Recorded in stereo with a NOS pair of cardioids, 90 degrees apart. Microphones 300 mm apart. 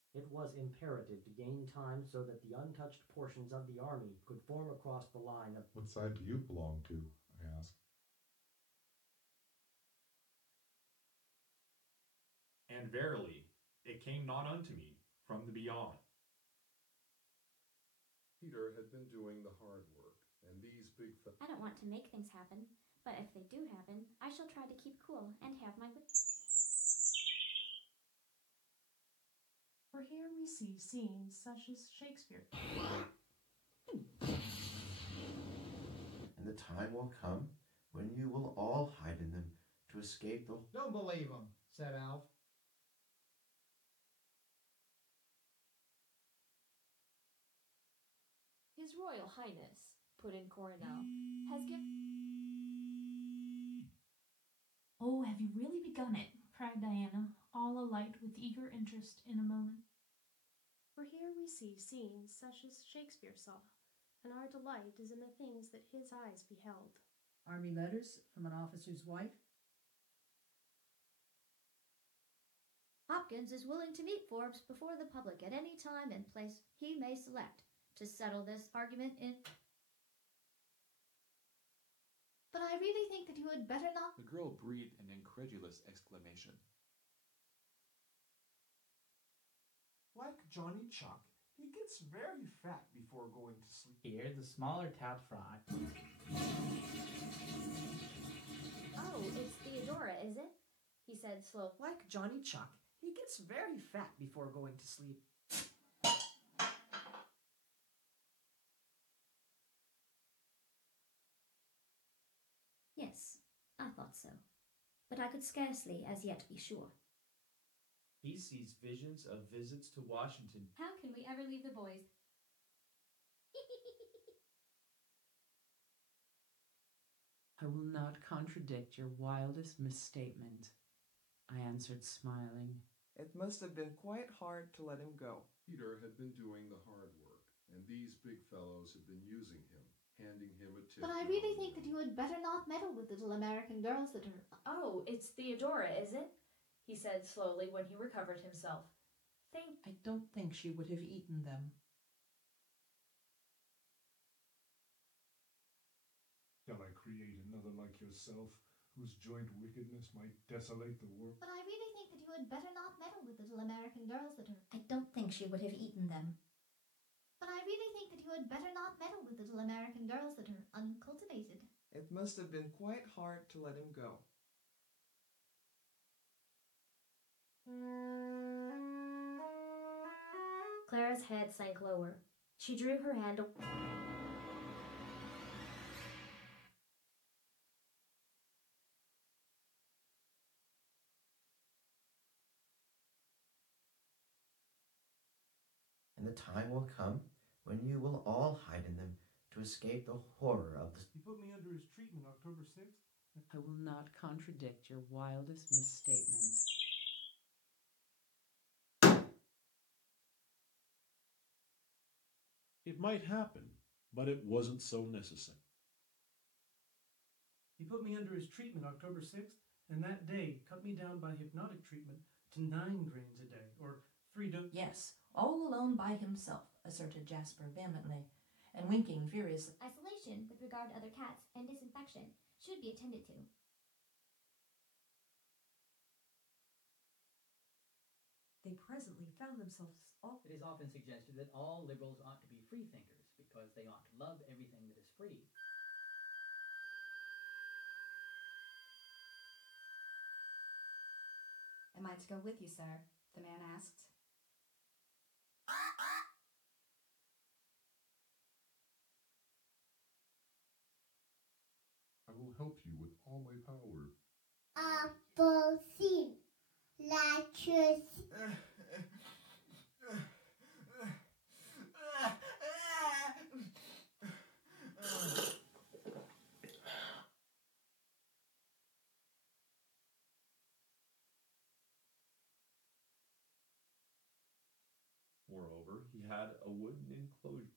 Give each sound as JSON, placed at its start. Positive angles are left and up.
{"t": 0.1, "sound": "a man speaking", "azimuth_deg": -60, "distance_m": 0.7}
{"t": 5.7, "sound": "a man speaking", "azimuth_deg": 20, "distance_m": 1.0}
{"t": 12.7, "sound": "a man speaking", "azimuth_deg": -65, "distance_m": 1.1}
{"t": 18.4, "sound": "a man speaking", "azimuth_deg": 5, "distance_m": 1.0}
{"t": 21.4, "sound": "a woman speaking", "azimuth_deg": -65, "distance_m": 0.8}
{"t": 26.1, "sound": "a bird", "azimuth_deg": -70, "distance_m": 0.6}
{"t": 29.9, "sound": "a woman speaking", "azimuth_deg": 10, "distance_m": 1.2}
{"t": 32.5, "sound": "an explosion", "azimuth_deg": 20, "distance_m": 0.6}
{"t": 36.4, "sound": "a man speaking", "azimuth_deg": 0, "distance_m": 1.0}
{"t": 40.7, "sound": "a man speaking", "azimuth_deg": 20, "distance_m": 1.1}
{"t": 48.8, "sound": "a woman speaking", "azimuth_deg": -15, "distance_m": 0.7}
{"t": 50.8, "sound": "a phone buzzing", "azimuth_deg": 25, "distance_m": 0.7}
{"t": 55.0, "sound": "a woman speaking", "azimuth_deg": 10, "distance_m": 1.2}
{"t": 61.0, "sound": "a woman speaking", "azimuth_deg": 40, "distance_m": 0.6}
{"t": 67.5, "sound": "a woman speaking", "azimuth_deg": -35, "distance_m": 0.9}
{"t": 73.1, "sound": "a woman speaking", "azimuth_deg": -35, "distance_m": 0.5}
{"t": 79.4, "sound": "a microwave", "azimuth_deg": -65, "distance_m": 1.0}
{"t": 82.5, "sound": "a woman speaking", "azimuth_deg": 35, "distance_m": 0.6}
{"t": 84.2, "sound": "a man speaking", "azimuth_deg": -10, "distance_m": 0.6}
{"t": 90.2, "sound": "a man speaking", "azimuth_deg": 10, "distance_m": 1.2}
{"t": 94.0, "sound": "a man speaking", "azimuth_deg": 10, "distance_m": 1.2}
{"t": 95.7, "sound": "a toilet flushing", "azimuth_deg": 15, "distance_m": 1.1}
{"t": 99.0, "sound": "a woman speaking", "azimuth_deg": -15, "distance_m": 0.7}
{"t": 101.8, "sound": "a man speaking", "azimuth_deg": -50, "distance_m": 0.7}
{"t": 105.5, "sound": "a hiss", "azimuth_deg": -10, "distance_m": 1.0}
{"t": 113.0, "sound": "a woman speaking", "azimuth_deg": 30, "distance_m": 0.6}
{"t": 118.2, "sound": "a man speaking", "azimuth_deg": -70, "distance_m": 1.0}
{"t": 120.8, "sound": "a woman speaking", "azimuth_deg": -5, "distance_m": 1.0}
{"t": 123.5, "sound": "a giggle", "azimuth_deg": 15, "distance_m": 0.8}
{"t": 127.6, "sound": "a woman speaking", "azimuth_deg": -65, "distance_m": 0.7}
{"t": 133.2, "sound": "a woman speaking", "azimuth_deg": 5, "distance_m": 0.5}
{"t": 135.7, "sound": "a man speaking", "azimuth_deg": 45, "distance_m": 0.9}
{"t": 141.0, "sound": "a woman speaking", "azimuth_deg": 0, "distance_m": 0.8}
{"t": 144.7, "sound": "a woman speaking", "azimuth_deg": 20, "distance_m": 1.0}
{"t": 149.8, "sound": "a woman speaking", "azimuth_deg": 0, "distance_m": 1.1}
{"t": 156.7, "sound": "a man speaking", "azimuth_deg": 15, "distance_m": 1.1}
{"t": 161.4, "sound": "a woman speaking", "azimuth_deg": 15, "distance_m": 1.2}
{"t": 164.7, "sound": "a woman speaking", "azimuth_deg": 65, "distance_m": 0.8}
{"t": 167.4, "sound": "a woman speaking", "azimuth_deg": -50, "distance_m": 0.9}
{"t": 171.9, "sound": "a woman speaking", "azimuth_deg": 40, "distance_m": 0.6}
{"t": 177.7, "sound": "a flute", "azimuth_deg": 15, "distance_m": 1.3}
{"t": 180.9, "sound": "a woman speaking", "azimuth_deg": 50, "distance_m": 0.7}
{"t": 183.6, "sound": "a chime", "azimuth_deg": 0, "distance_m": 0.5}
{"t": 196.2, "sound": "a man speaking", "azimuth_deg": -65, "distance_m": 1.0}
{"t": 201.1, "sound": "a man speaking", "azimuth_deg": 10, "distance_m": 1.2}
{"t": 203.5, "sound": "a woman speaking", "azimuth_deg": 65, "distance_m": 0.5}
{"t": 205.7, "sound": "a bird", "azimuth_deg": 45, "distance_m": 0.5}
{"t": 209.0, "sound": "a door slam", "azimuth_deg": 65, "distance_m": 0.7}
{"t": 212.9, "sound": "a man speaking", "azimuth_deg": 30, "distance_m": 0.5}
{"t": 217.8, "sound": "a man speaking", "azimuth_deg": -70, "distance_m": 1.1}
{"t": 224.7, "sound": "a woman speaking", "azimuth_deg": -60, "distance_m": 1.0}
{"t": 229.8, "sound": "a woman speaking", "azimuth_deg": 15, "distance_m": 1.1}
{"t": 238.6, "sound": "a woman speaking", "azimuth_deg": 65, "distance_m": 0.9}
{"t": 240.4, "sound": "a man speaking", "azimuth_deg": 35, "distance_m": 0.8}
{"t": 245.6, "sound": "a flute", "azimuth_deg": -70, "distance_m": 1.2}
{"t": 251.9, "sound": "a woman speaking", "azimuth_deg": 15, "distance_m": 1.1}
{"t": 255.7, "sound": "an alarm", "azimuth_deg": -25, "distance_m": 0.9}
{"t": 262.3, "sound": "a man speaking", "azimuth_deg": 5, "distance_m": 1.1}
{"t": 264.8, "sound": "singing", "azimuth_deg": -70, "distance_m": 1.1}
{"t": 268.3, "sound": "crying", "azimuth_deg": -15, "distance_m": 0.9}
{"t": 275.0, "sound": "a gasp", "azimuth_deg": -45, "distance_m": 0.9}
{"t": 285.5, "sound": "a man speaking", "azimuth_deg": -50, "distance_m": 0.9}